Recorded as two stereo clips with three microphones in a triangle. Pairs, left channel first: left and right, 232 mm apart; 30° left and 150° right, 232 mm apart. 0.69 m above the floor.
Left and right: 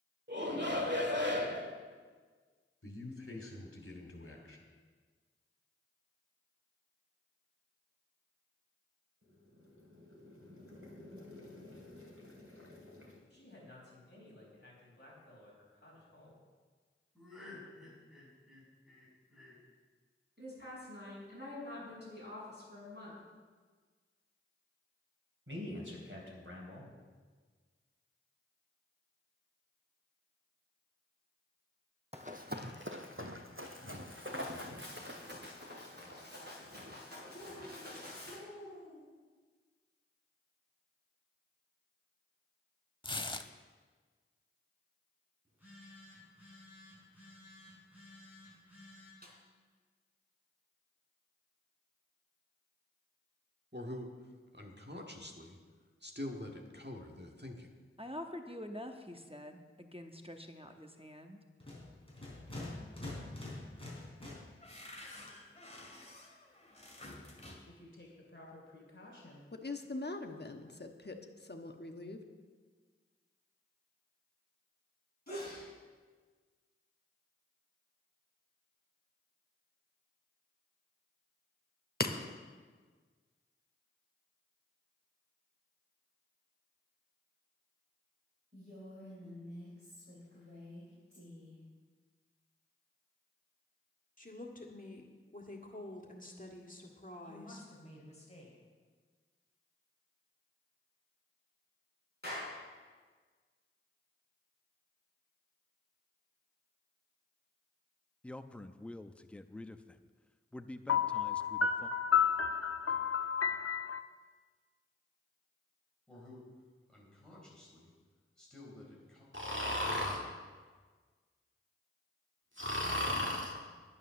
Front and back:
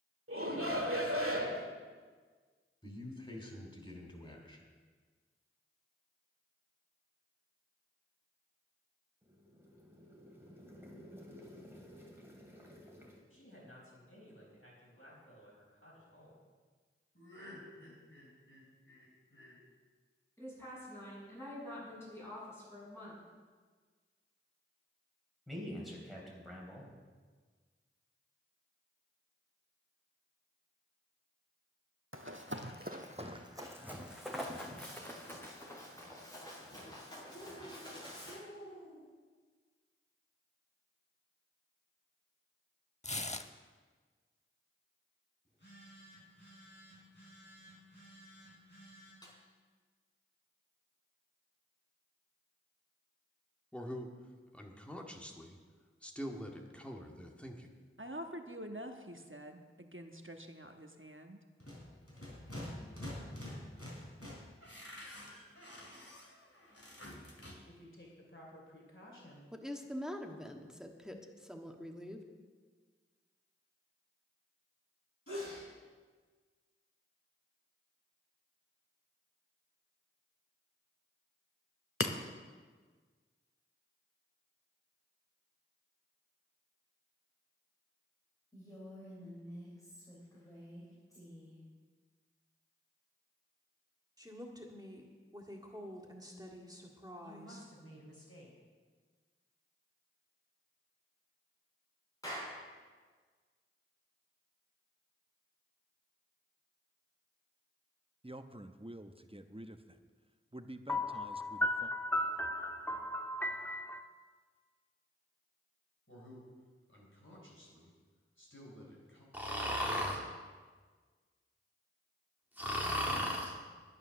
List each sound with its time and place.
0.3 s a shout: 130° right, 1.9 m
2.8 s a man speaking: 95° left, 2.5 m
9.2 s boiling: 70° right, 2.5 m
13.3 s a man speaking: 50° left, 4.5 m
17.1 s laughter: straight ahead, 6.5 m
20.4 s a woman speaking: 50° right, 6 m
25.5 s a man speaking: 60° right, 3.5 m
32.1 s running footsteps: 150° right, 1.4 m; by 38.3 s 40° right, 7 m
37.3 s a bird: 35° left, 5 m
43.0 s tearing paper: 45° left, 0.5 m
45.5 s a phone buzzing: 5° right, 6.5 m
49.2 s a snare drum: 45° right, 2.5 m
53.7 s a man speaking: 55° right, 1.4 m
58.0 s a woman speaking: 155° right, 0.9 m
61.6 s a rattle: 25° left, 4 m
64.6 s a cupboard door: 30° left, 2 m
67.7 s a woman speaking: 60° left, 2.5 m
69.5 s a woman speaking: 125° left, 1.0 m
75.3 s a sneeze: 45° left, 7 m
82.0 s breaking glass: 45° left, 0.8 m
88.5 s a woman speaking: 45° right, 3.5 m
94.2 s a woman speaking: 140° left, 1.8 m
97.2 s a woman speaking: 30° left, 3.5 m
102.2 s a clap: 45° right, 5.5 m
108.2 s a man speaking: 170° left, 0.5 m
110.9 s a piano: 110° left, 0.5 m
116.1 s a man speaking: 5° left, 4.5 m
119.3 s snoring: 70° right, 1.8 m